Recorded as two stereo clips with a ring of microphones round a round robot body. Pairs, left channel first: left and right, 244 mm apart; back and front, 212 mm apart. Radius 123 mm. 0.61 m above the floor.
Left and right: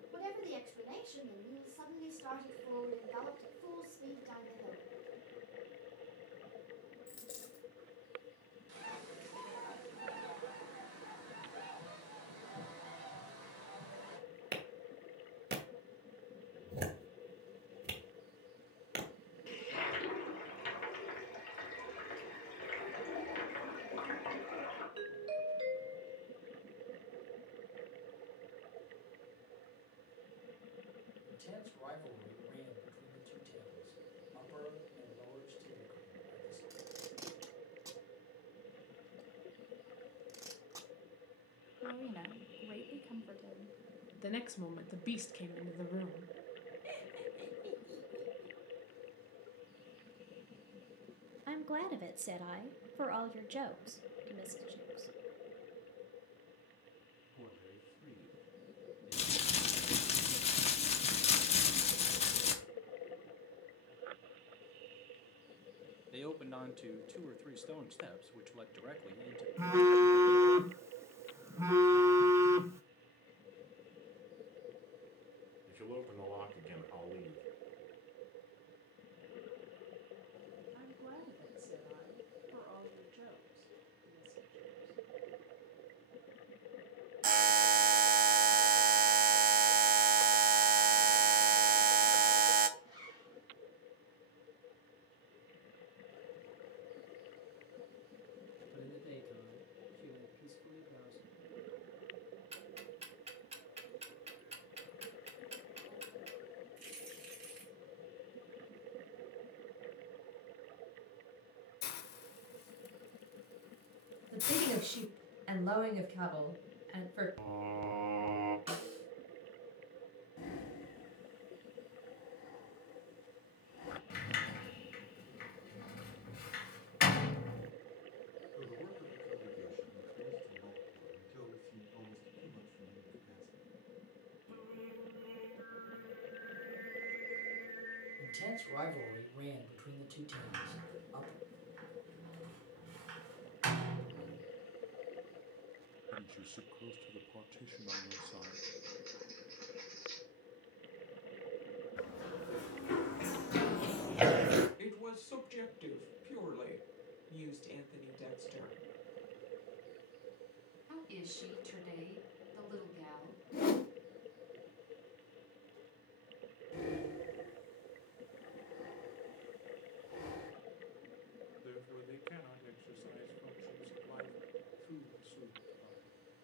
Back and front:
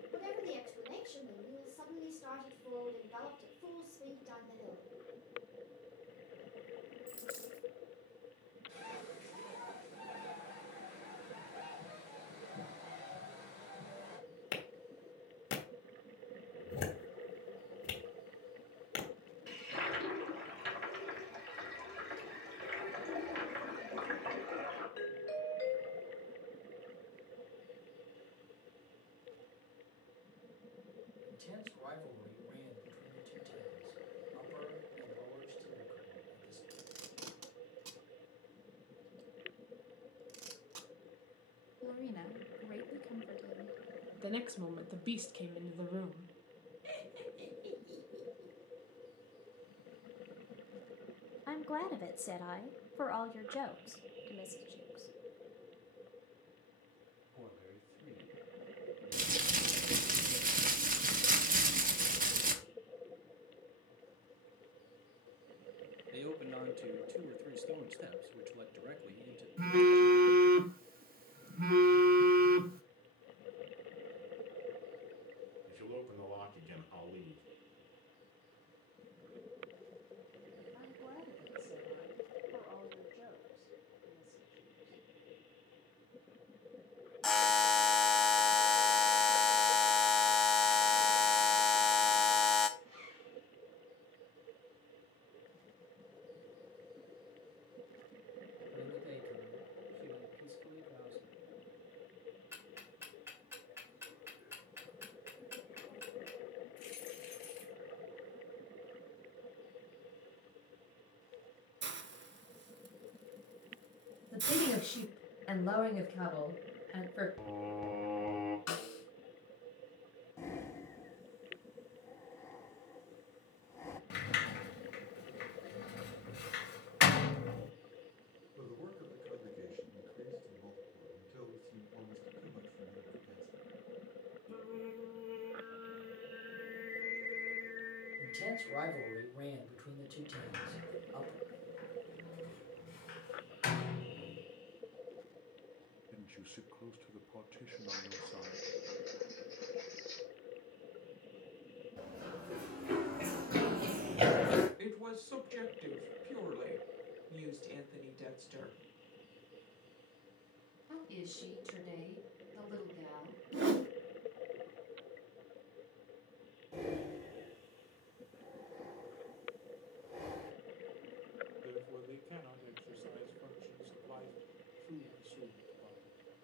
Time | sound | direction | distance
0.1 | a woman speaking | 85° right | 2.5 m
7.1 | a dropped coin | 50° left | 2.5 m
8.7 | a bird | 65° right | 2.5 m
14.5 | a clap | 140° right | 1.4 m
19.5 | a toilet flushing | 35° left | 3 m
25.0 | a doorbell | 120° right | 1.4 m
31.2 | a man speaking | 10° left | 4.5 m
36.7 | tape being pulled | 10° right | 0.7 m
41.8 | a woman speaking | 170° right | 1.1 m
44.1 | a woman speaking | 50° left | 0.8 m
46.8 | laughter | 10° right | 1.9 m
51.5 | a woman speaking | 110° right | 0.6 m
57.3 | a man speaking | 55° left | 2.5 m
59.1 | crumpling | 35° left | 0.9 m
66.1 | a man speaking | 5° right | 0.7 m
69.6 | a phone buzzing | 15° right | 0.6 m
75.7 | a man speaking | 10° right | 1.4 m
80.7 | a woman speaking | 75° right | 0.8 m
87.2 | a buzzer | 95° right | 0.6 m
92.8 | a zipper | 15° right | 2.5 m
98.7 | a man speaking | 55° left | 2.5 m
102.5 | ticking | 65° right | 1.2 m
106.8 | keys jangling | 120° right | 3.5 m
111.8 | a hiss | 40° left | 0.7 m
114.3 | a woman speaking | 95° right | 3 m
117.4 | singing | 90° right | 0.7 m
118.7 | a snare drum | 155° right | 2.5 m
120.4 | breathing | 105° left | 0.6 m
124.1 | a sliding door | 145° left | 0.7 m
128.6 | a man speaking | 45° left | 3 m
134.5 | singing | 105° right | 4 m
138.2 | a man speaking | 85° right | 3.5 m
140.3 | a sliding door | 125° right | 1.0 m
146.1 | a man speaking | 65° right | 0.7 m
147.7 | scissors | 75° right | 3 m
152.0 | running footsteps | 50° left | 3.5 m
154.8 | a woman speaking | 25° left | 2.5 m
160.9 | a woman speaking | 75° right | 3 m
163.5 | a whoosh | 35° left | 0.9 m
166.7 | breathing | 55° left | 2 m
171.6 | a man speaking | 55° left | 1.3 m